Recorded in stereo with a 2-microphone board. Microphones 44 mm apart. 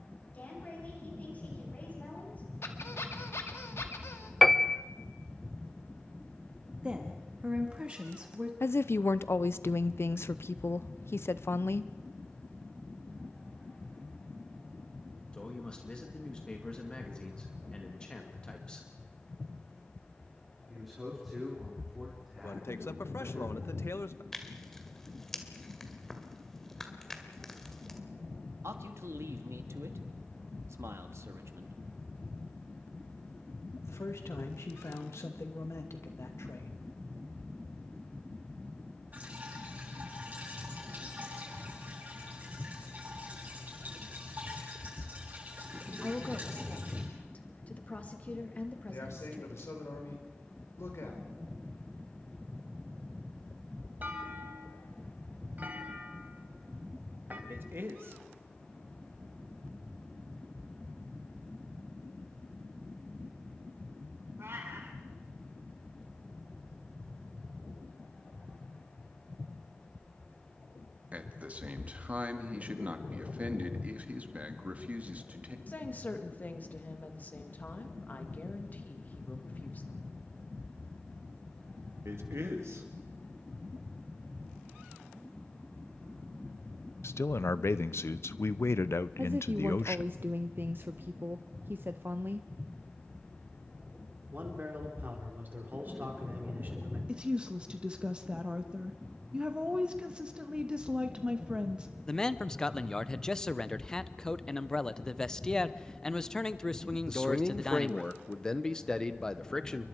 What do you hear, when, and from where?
0.3 s a woman speaking: 35° left (ahead or behind), 9 m
2.6 s a squeak: 70° left (ahead or behind), 1.8 m
4.4 s a piano: 5° left (ahead or behind), 0.6 m
6.8 s a woman speaking: 20° right (ahead or behind), 1.7 m
8.6 s a woman speaking: 60° left (ahead or behind), 0.7 m
15.3 s a man speaking: 20° left (ahead or behind), 2.5 m
20.7 s a man speaking: centre (ahead or behind), 4 m
22.4 s a man speaking: 70° left (ahead or behind), 0.9 m
24.3 s tearing paper: 10° left (ahead or behind), 2 m
28.6 s a man speaking: 80° right, 1.9 m
33.8 s a man speaking: 75° left (ahead or behind), 2.5 m
39.1 s dripping: 35° right (ahead or behind), 8.5 m
46.0 s a woman speaking: 30° left (ahead or behind), 2.5 m
48.9 s a man speaking: 75° left (ahead or behind), 4.5 m
54.0 s a clunk: 40° right (ahead or behind), 2.5 m
57.5 s a man speaking: 55° right (ahead or behind), 1.9 m
64.4 s a cat meowing: 60° right (ahead or behind), 3 m
71.1 s a man speaking: 30° right (ahead or behind), 1.9 m
75.7 s a woman speaking: 40° left (ahead or behind), 1.8 m
82.0 s a man speaking: 80° right, 2.5 m
87.0 s a man speaking: 65° left (ahead or behind), 0.7 m
89.2 s a woman speaking: 50° right (ahead or behind), 0.6 m
94.3 s a man speaking: 45° right (ahead or behind), 4.5 m
97.1 s a woman speaking: 20° right (ahead or behind), 1.3 m
102.1 s a man speaking: 15° left (ahead or behind), 0.8 m
107.1 s a man speaking: 15° left (ahead or behind), 1.1 m